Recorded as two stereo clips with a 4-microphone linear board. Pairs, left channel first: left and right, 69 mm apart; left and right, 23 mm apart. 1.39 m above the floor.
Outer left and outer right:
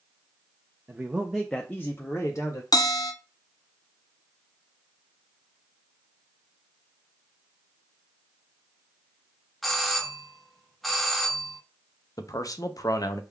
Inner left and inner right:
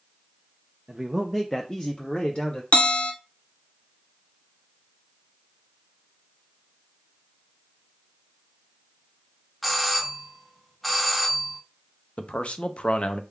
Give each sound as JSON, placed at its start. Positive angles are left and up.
{"t": 0.9, "sound": "a man speaking", "side_deg": -30, "distance_m": 0.5}
{"t": 2.7, "sound": "a bell", "side_deg": 65, "distance_m": 0.6}
{"t": 9.6, "sound": "a doorbell", "side_deg": 0, "distance_m": 0.5}
{"t": 12.2, "sound": "a man speaking", "side_deg": 55, "distance_m": 0.6}